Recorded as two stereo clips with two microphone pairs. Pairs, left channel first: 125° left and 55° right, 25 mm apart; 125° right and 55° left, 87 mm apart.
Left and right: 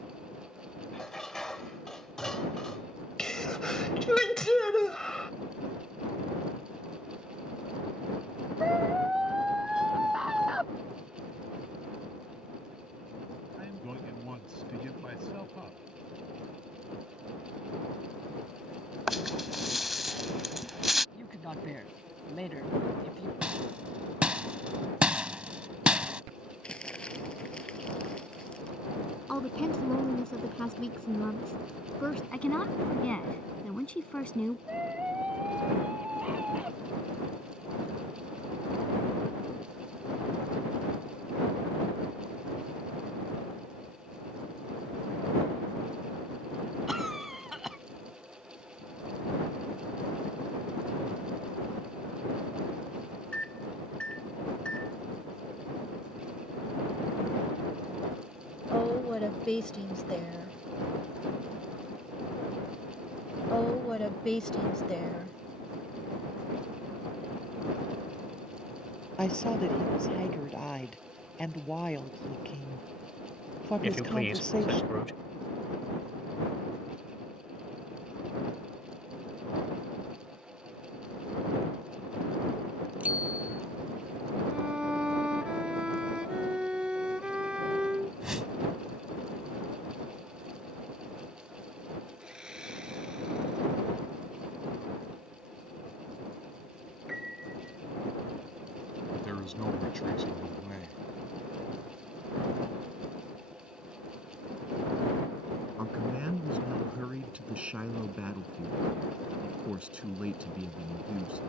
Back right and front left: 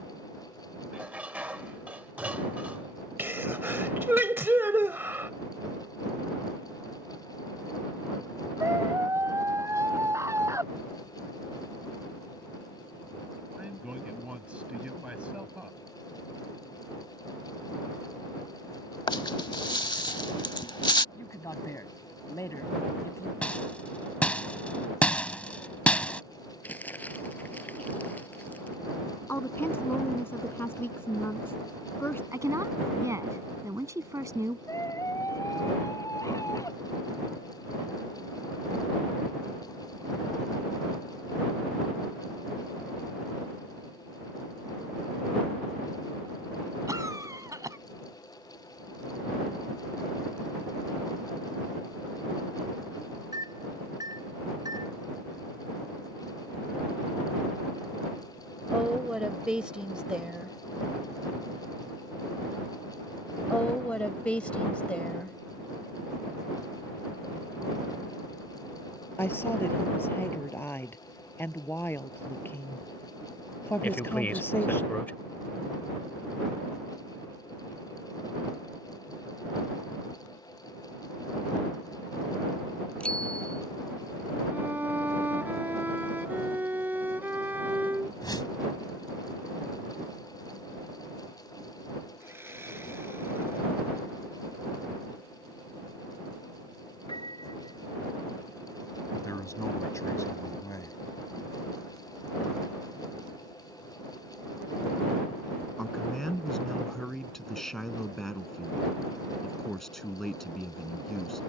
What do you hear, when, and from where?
0.9 s dishes clattering: 95° left
3.2 s a sneeze: 90° left
8.6 s a scream: straight ahead
13.6 s a man speaking: 15° right
19.1 s a rattle: 135° right
21.1 s a man speaking: 170° right
23.4 s a rattle: 55° right
26.6 s crumpling: 165° left
29.3 s a woman speaking: 175° left
32.3 s a woman speaking: 100° left
34.7 s a scream: 75° right
46.9 s a cough: 15° left
53.3 s a microwave: 85° left
58.7 s a woman speaking: 125° left
63.5 s a woman speaking: 170° left
69.2 s a woman speaking: 170° left
73.8 s a man speaking: 130° right
83.0 s a bicycle bell: 50° right
84.5 s a violin: 15° right
88.2 s a whoosh: 115° right
92.2 s sawing: 5° right
97.1 s a piano: 130° right
99.1 s a man speaking: 165° right
105.8 s a man speaking: 40° right